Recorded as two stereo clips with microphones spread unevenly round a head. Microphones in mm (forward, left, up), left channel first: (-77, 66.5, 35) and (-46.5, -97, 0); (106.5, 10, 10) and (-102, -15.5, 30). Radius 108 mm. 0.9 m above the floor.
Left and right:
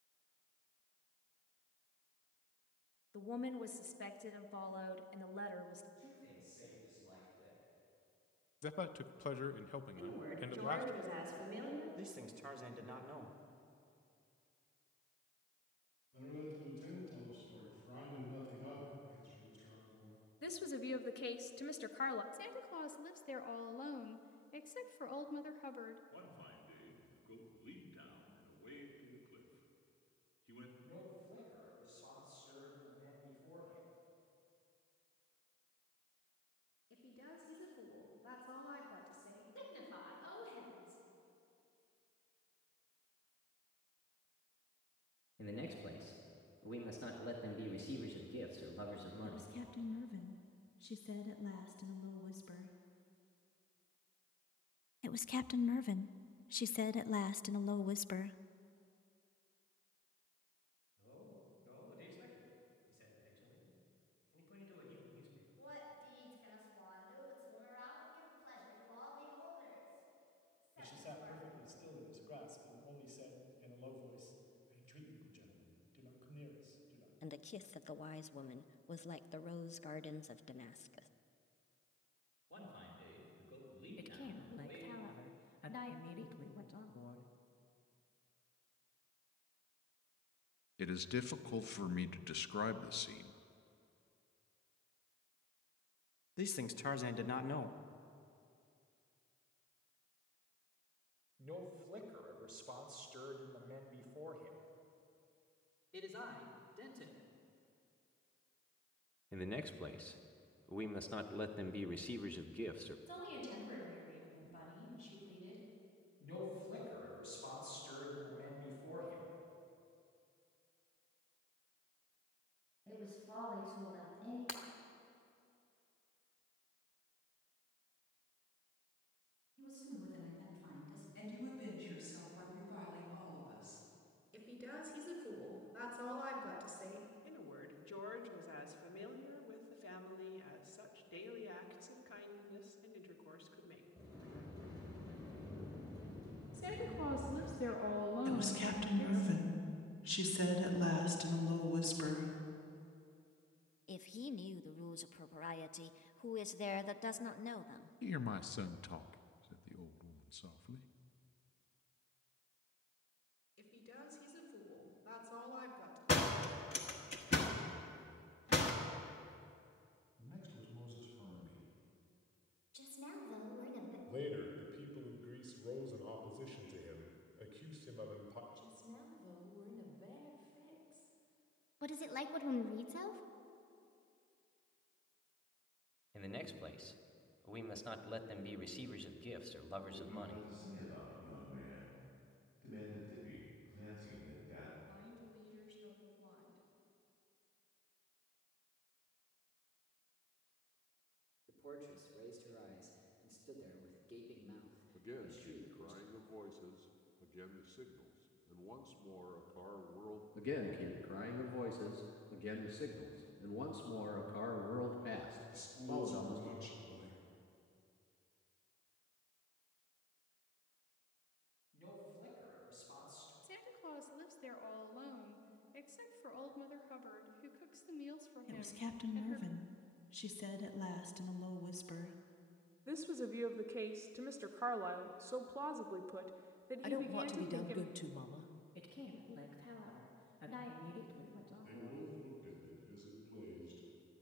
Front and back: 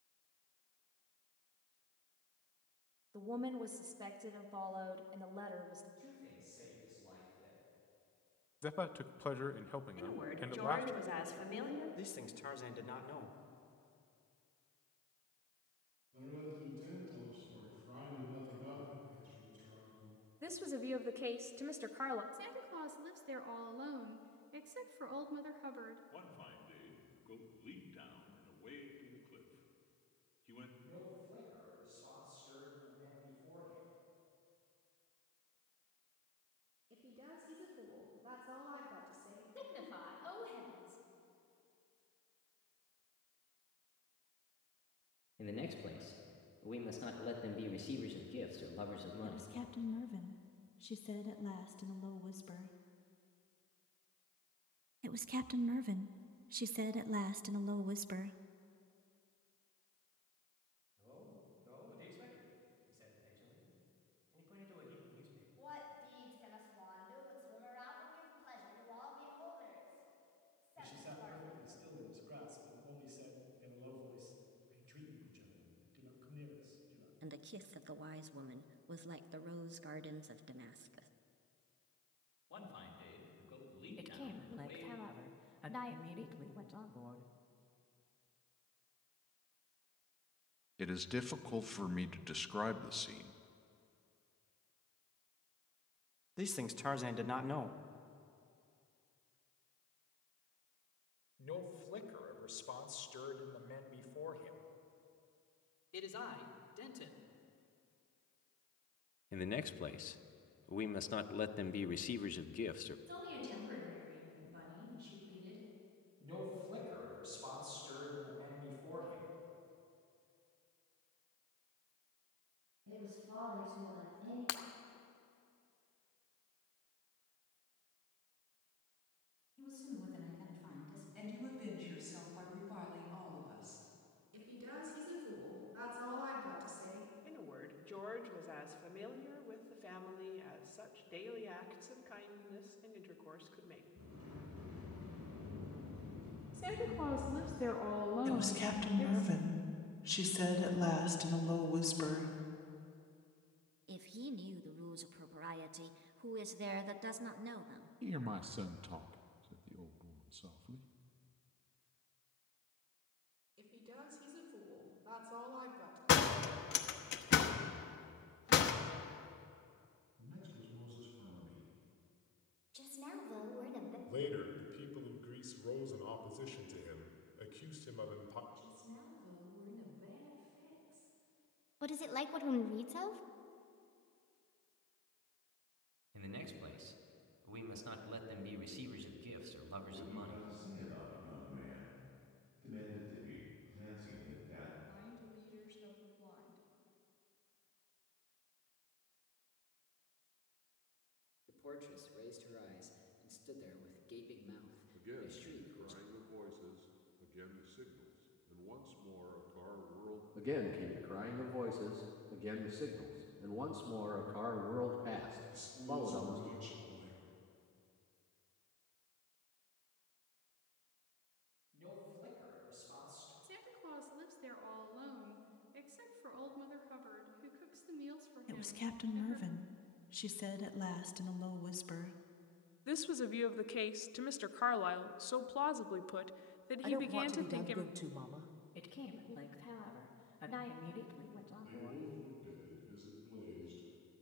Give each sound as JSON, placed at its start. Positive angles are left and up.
{"t": 3.1, "sound": "a woman speaking", "azimuth_deg": 115, "distance_m": 1.3}
{"t": 6.0, "sound": "a man speaking", "azimuth_deg": 80, "distance_m": 7.5}
{"t": 8.6, "sound": "a man speaking", "azimuth_deg": 75, "distance_m": 0.5}
{"t": 10.0, "sound": "a woman speaking", "azimuth_deg": -5, "distance_m": 2.0}
{"t": 12.0, "sound": "a man speaking", "azimuth_deg": -5, "distance_m": 1.3}
{"t": 16.1, "sound": "a man speaking", "azimuth_deg": 135, "distance_m": 4.5}
{"t": 20.4, "sound": "a woman speaking", "azimuth_deg": 105, "distance_m": 1.0}
{"t": 22.3, "sound": "a woman speaking", "azimuth_deg": 145, "distance_m": 1.0}
{"t": 26.1, "sound": "a man speaking", "azimuth_deg": 65, "distance_m": 2.5}
{"t": 30.8, "sound": "a man speaking", "azimuth_deg": 130, "distance_m": 6.0}
{"t": 36.9, "sound": "a woman speaking", "azimuth_deg": 120, "distance_m": 2.0}
{"t": 39.5, "sound": "a woman speaking", "azimuth_deg": 85, "distance_m": 5.0}
{"t": 45.4, "sound": "a man speaking", "azimuth_deg": 60, "distance_m": 1.4}
{"t": 49.2, "sound": "a woman speaking", "azimuth_deg": 65, "distance_m": 0.8}
{"t": 55.0, "sound": "a woman speaking", "azimuth_deg": 140, "distance_m": 0.5}
{"t": 61.0, "sound": "a man speaking", "azimuth_deg": 110, "distance_m": 5.5}
{"t": 65.6, "sound": "a woman speaking", "azimuth_deg": 95, "distance_m": 6.5}
{"t": 70.8, "sound": "a man speaking", "azimuth_deg": 145, "distance_m": 3.5}
{"t": 77.2, "sound": "a woman speaking", "azimuth_deg": 150, "distance_m": 0.7}
{"t": 82.5, "sound": "a man speaking", "azimuth_deg": 40, "distance_m": 3.0}
{"t": 84.0, "sound": "a woman speaking", "azimuth_deg": 90, "distance_m": 0.9}
{"t": 90.8, "sound": "a man speaking", "azimuth_deg": 90, "distance_m": 0.6}
{"t": 96.4, "sound": "a man speaking", "azimuth_deg": 95, "distance_m": 0.7}
{"t": 101.4, "sound": "a man speaking", "azimuth_deg": 0, "distance_m": 1.6}
{"t": 105.9, "sound": "a man speaking", "azimuth_deg": 15, "distance_m": 1.8}
{"t": 109.3, "sound": "a man speaking", "azimuth_deg": 5, "distance_m": 0.7}
{"t": 113.1, "sound": "a woman speaking", "azimuth_deg": 140, "distance_m": 6.5}
{"t": 116.2, "sound": "a man speaking", "azimuth_deg": 115, "distance_m": 7.0}
{"t": 122.9, "sound": "a woman speaking", "azimuth_deg": 180, "distance_m": 6.0}
{"t": 124.5, "sound": "breaking glass", "azimuth_deg": 50, "distance_m": 0.9}
{"t": 129.6, "sound": "a woman speaking", "azimuth_deg": 75, "distance_m": 7.5}
{"t": 131.2, "sound": "a woman speaking", "azimuth_deg": 100, "distance_m": 6.0}
{"t": 134.3, "sound": "a woman speaking", "azimuth_deg": -175, "distance_m": 4.0}
{"t": 137.2, "sound": "a woman speaking", "azimuth_deg": 90, "distance_m": 1.9}
{"t": 144.0, "sound": "a sliding door", "azimuth_deg": 165, "distance_m": 5.5}
{"t": 146.5, "sound": "a woman speaking", "azimuth_deg": 85, "distance_m": 1.3}
{"t": 148.2, "sound": "a woman speaking", "azimuth_deg": 80, "distance_m": 2.5}
{"t": 153.9, "sound": "a woman speaking", "azimuth_deg": 150, "distance_m": 0.7}
{"t": 158.0, "sound": "a man speaking", "azimuth_deg": 120, "distance_m": 0.6}
{"t": 163.6, "sound": "a woman speaking", "azimuth_deg": 115, "distance_m": 3.0}
{"t": 166.1, "sound": "a door slam", "azimuth_deg": 40, "distance_m": 1.1}
{"t": 170.2, "sound": "a man speaking", "azimuth_deg": 175, "distance_m": 6.0}
{"t": 172.7, "sound": "a woman speaking", "azimuth_deg": 95, "distance_m": 4.0}
{"t": 174.1, "sound": "a man speaking", "azimuth_deg": 10, "distance_m": 2.5}
{"t": 178.5, "sound": "a woman speaking", "azimuth_deg": 170, "distance_m": 3.0}
{"t": 181.8, "sound": "a woman speaking", "azimuth_deg": 55, "distance_m": 0.8}
{"t": 186.1, "sound": "a man speaking", "azimuth_deg": -175, "distance_m": 1.5}
{"t": 189.9, "sound": "a man speaking", "azimuth_deg": 125, "distance_m": 6.0}
{"t": 194.9, "sound": "a woman speaking", "azimuth_deg": 85, "distance_m": 5.5}
{"t": 201.5, "sound": "a man speaking", "azimuth_deg": 40, "distance_m": 3.0}
{"t": 204.9, "sound": "a man speaking", "azimuth_deg": 175, "distance_m": 1.0}
{"t": 210.3, "sound": "a man speaking", "azimuth_deg": 110, "distance_m": 1.4}
{"t": 215.5, "sound": "a man speaking", "azimuth_deg": 130, "distance_m": 4.5}
{"t": 221.7, "sound": "a man speaking", "azimuth_deg": 130, "distance_m": 6.5}
{"t": 223.4, "sound": "a woman speaking", "azimuth_deg": 145, "distance_m": 1.6}
{"t": 228.5, "sound": "a woman speaking", "azimuth_deg": 45, "distance_m": 1.0}
{"t": 232.9, "sound": "a woman speaking", "azimuth_deg": -5, "distance_m": 0.6}
{"t": 236.8, "sound": "a woman speaking", "azimuth_deg": 115, "distance_m": 0.9}
{"t": 238.8, "sound": "a woman speaking", "azimuth_deg": 55, "distance_m": 1.7}
{"t": 241.6, "sound": "a man speaking", "azimuth_deg": 120, "distance_m": 7.0}